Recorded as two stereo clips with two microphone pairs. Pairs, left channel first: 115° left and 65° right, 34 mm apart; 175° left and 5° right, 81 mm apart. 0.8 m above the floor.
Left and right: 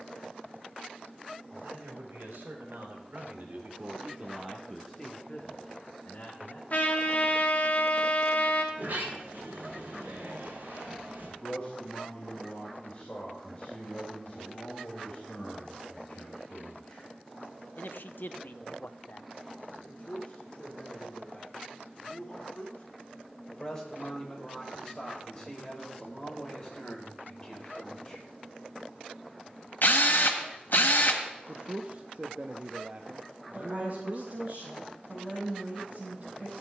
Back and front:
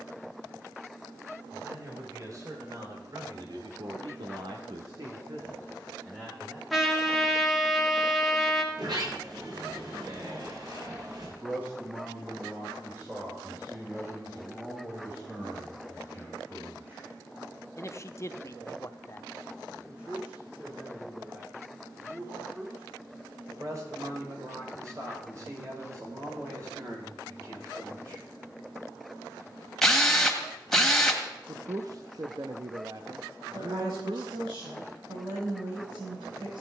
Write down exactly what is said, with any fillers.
There would be a certain amount of grubbing to do before Eagle Eye could see good. And after that, bless the mountain of the rock we saw, and see Logan's a long way astern. And if she did read it, what that? Abreast the monument rock and stop and see heavens a long way astern at Camp Crunch. The troops said Benavides laughing. The eyes were still shut. The landing raids seemed to fix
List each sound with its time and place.
1.5 s a man speaking: 55° right, 4 m; by 6.6 s 75° left, 3 m
6.7 s a trumpet: 85° left, 1.6 m
8.7 s a sliding door: 30° right, 3.5 m
11.3 s a man speaking: 60° left, 3 m
17.8 s a man speaking: 125° left, 0.8 m
19.9 s a man speaking: 70° left, 3 m
23.5 s a man speaking: 45° left, 4 m
29.8 s a drill: 90° left, 1.6 m
31.5 s a man speaking: 30° right, 0.8 m
33.5 s a woman speaking: 10° right, 6 m